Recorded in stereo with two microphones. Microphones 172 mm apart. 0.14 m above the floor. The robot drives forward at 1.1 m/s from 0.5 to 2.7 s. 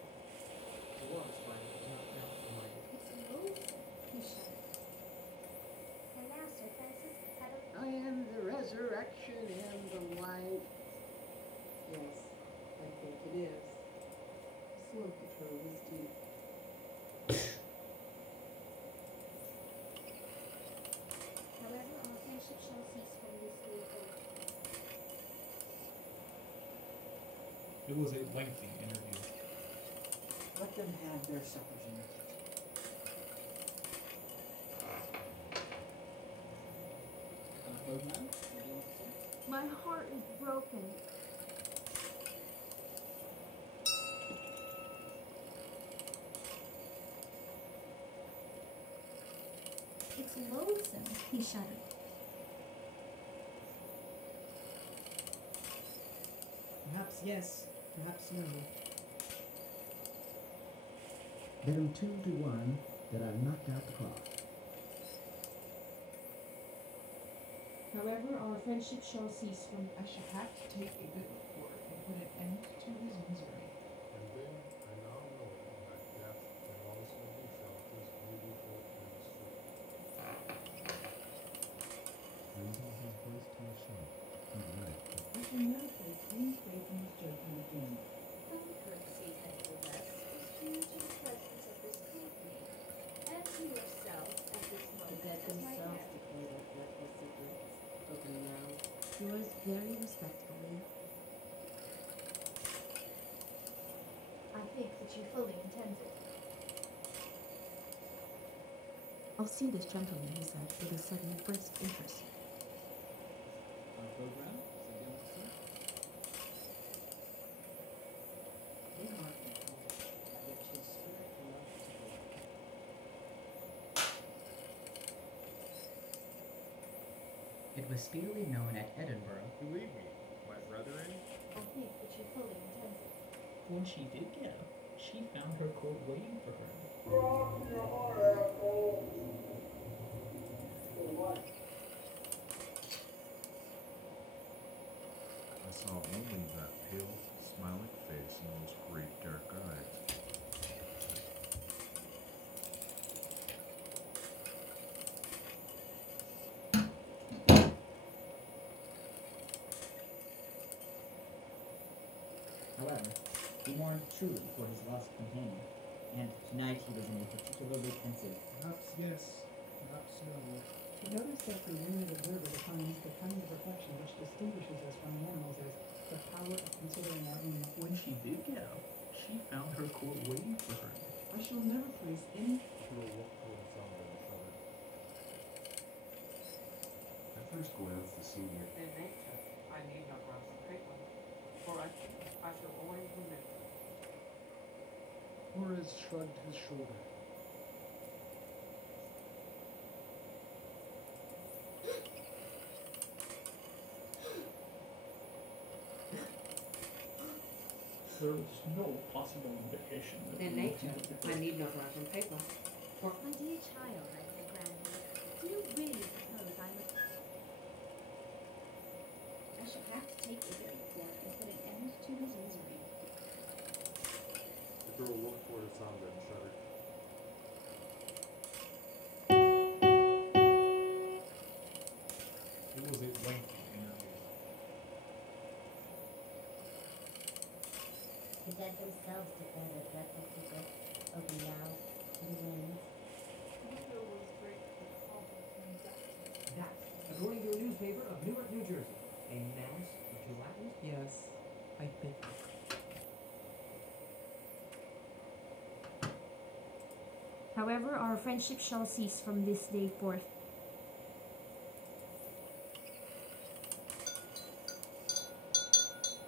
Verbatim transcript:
I am the resurrection and the life. Yes, I think it is. Just look at her was deep. However, our friendship shall cease from this day forth. It was a lengthy interview. Let them have their suppers in the kitchen. My heart is broken. It's loathsome, he shuddered. Perhaps yes, perhaps no. Bet him two to one that I've knocked out the clock. However, our friendship shall cease from... I shall have to take a good report and put an end to his misery. And then I now know that death can also be felt as beautiful and sweet. Raising his voice to a shout, he read. I can now place any faith in his judgment again. Some courtesy, nevertheless, is due to the presence of this company, and to yourself at this moment as my guest. Yours very respectfully. I think that you fully intend it. I'll see this gentleman, he said, with a sudden brisk interest. Our program is again sir. He hardly told which his spirit loved to be. It was speedily known at Edinburgh. Believe me, my brethren. I think that you fully intend it. When she did get up, she found her court waiting for her. Drop your apple. For what? I saw only that pale, smiling face and those great dark eyes. However, he mourned truly for his lost companion, and tonight he was in a particularly pensive. Perhaps yes, perhaps no. He noticed that the learned observer defines the kind of reflection which distinguishes us from animals as the power of considering our own. When she did get up, she found her court waiting for her. I shall never place any... She will look towards somebody or other. At first glance, the senior... In nature, I need not grasp the treatment, for I think I shall always remember. Horace shrugged his shoulder. There is no possible indication that... In nature, I need not write on paper. For my dear child, I said grandly, do you really suppose I must... I shall have to take the very report and put an end to his misery. The girl looked toward his son and shuddered. It was a lengthy interview. He got themselves together at breakfast to go open now to the winds. There was great conduct. That, according to a newspaper of Newark, New Jersey, a mass of gelatin? Yes, I think. However, our friendship shall cease from this day forth.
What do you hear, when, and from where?
1.0 s a man speaking: 55° left (ahead or behind), 4 m; by 2.8 s 75° left (ahead or behind), 3.5 m
2.9 s a woman speaking: 75° left (ahead or behind), 4 m
6.1 s a woman speaking: 65° left (ahead or behind), 6.5 m
7.7 s a man speaking: 5° left (ahead or behind), 1.5 m
11.9 s a woman speaking: 55° left (ahead or behind), 5 m
17.3 s breathing: 10° left (ahead or behind), 1.9 m
21.6 s a woman speaking: 30° left (ahead or behind), 3.5 m
27.9 s a man speaking: 55° right (ahead or behind), 2 m
30.6 s a man speaking: 55° left (ahead or behind), 5.5 m
34.7 s a squeak: 60° left (ahead or behind), 5.5 m
37.7 s a man speaking: 30° left (ahead or behind), 3.5 m
39.5 s a woman speaking: 10° right (ahead or behind), 1.1 m
43.9 s a bell: 50° left (ahead or behind), 0.9 m
50.2 s a woman speaking: 10° right (ahead or behind), 1.9 m
56.9 s a man speaking: 45° left (ahead or behind), 1.8 m
61.6 s a man speaking: 25° left (ahead or behind), 1.3 m
67.9 s a woman speaking: 35° left (ahead or behind), 2.0 m
70.0 s a woman speaking: 25° left (ahead or behind), 3.5 m
74.1 s a man speaking: 40° left (ahead or behind), 4 m
80.2 s a squeak: 15° right (ahead or behind), 1.8 m
82.5 s a man speaking: 25° right (ahead or behind), 1.5 m
85.3 s a woman speaking: 35° left (ahead or behind), 2 m
88.5 s a woman speaking: 65° left (ahead or behind), 6 m
95.1 s a woman speaking: 25° left (ahead or behind), 4.5 m
99.2 s a woman speaking: 20° left (ahead or behind), 1.2 m
104.5 s a woman speaking: 60° left (ahead or behind), 5.5 m
109.4 s a woman speaking: 20° right (ahead or behind), 1.2 m
114.0 s a man speaking: 25° right (ahead or behind), 2.5 m
118.9 s a man speaking: 55° left (ahead or behind), 5 m
124.0 s a clap: 40° left (ahead or behind), 3 m
127.8 s a man speaking: 10° left (ahead or behind), 2.5 m
129.6 s a man speaking: 10° left (ahead or behind), 1.6 m
131.5 s a woman speaking: 65° left (ahead or behind), 5 m
133.7 s a man speaking: 45° right (ahead or behind), 1.6 m
137.1 s a shout: 35° left (ahead or behind), 5.5 m
142.8 s a camera shutter: 60° left (ahead or behind), 3.5 m
145.6 s a man speaking: 15° right (ahead or behind), 1.4 m
150.1 s a camera shutter: 50° left (ahead or behind), 4 m
156.7 s a door slam: 40° right (ahead or behind), 1.8 m
162.8 s a man speaking: 40° left (ahead or behind), 2 m
168.5 s a man speaking: 35° left (ahead or behind), 2 m
171.0 s a man speaking: 55° left (ahead or behind), 4 m
177.8 s a man speaking: 15° left (ahead or behind), 1.9 m
181.3 s a woman speaking: 35° right (ahead or behind), 1.5 m
182.8 s a man speaking: 15° left (ahead or behind), 3 m
187.3 s a man speaking: 35° left (ahead or behind), 5.5 m
188.8 s a woman speaking: 65° left (ahead or behind), 6.5 m
195.5 s a man speaking: 5° right (ahead or behind), 1.1 m
201.8 s a gasp: 50° left (ahead or behind), 2.5 m
208.2 s a man speaking: 50° left (ahead or behind), 3.5 m
210.4 s a woman speaking: 65° left (ahead or behind), 2.5 m
213.2 s a woman speaking: 5° left (ahead or behind), 2 m
216.9 s a flute: 30° left (ahead or behind), 1.7 m
219.6 s a woman speaking: 35° right (ahead or behind), 3 m
224.9 s a man speaking: 15° left (ahead or behind), 4 m
229.3 s a piano: 50° right (ahead or behind), 0.7 m
232.7 s a man speaking: 60° left (ahead or behind), 3 m
238.4 s a woman speaking: 35° left (ahead or behind), 5 m
243.6 s a woman speaking: 45° left (ahead or behind), 6 m
246.5 s a man speaking: 60° left (ahead or behind), 3.5 m
250.8 s a woman speaking: 10° left (ahead or behind), 1.0 m
252.2 s a microwave: 5° left (ahead or behind), 1.5 m
257.6 s a woman speaking: 10° left (ahead or behind), 1.0 m
264.1 s a clink: 25° left (ahead or behind), 3 m